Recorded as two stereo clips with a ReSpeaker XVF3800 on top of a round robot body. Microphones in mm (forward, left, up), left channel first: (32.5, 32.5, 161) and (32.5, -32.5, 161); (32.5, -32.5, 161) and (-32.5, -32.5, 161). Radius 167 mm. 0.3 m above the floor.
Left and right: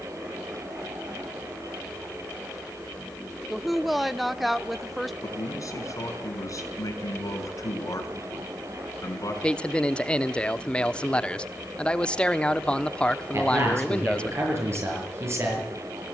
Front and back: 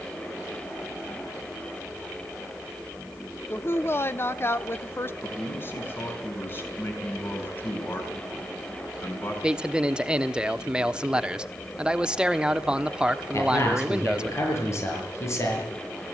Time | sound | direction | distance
3.5 | a woman speaking | straight ahead | 1.0 m
5.2 | a man speaking | 55° left | 5 m
9.4 | a man speaking | 130° left | 1.2 m
13.3 | a man speaking | 45° right | 7.5 m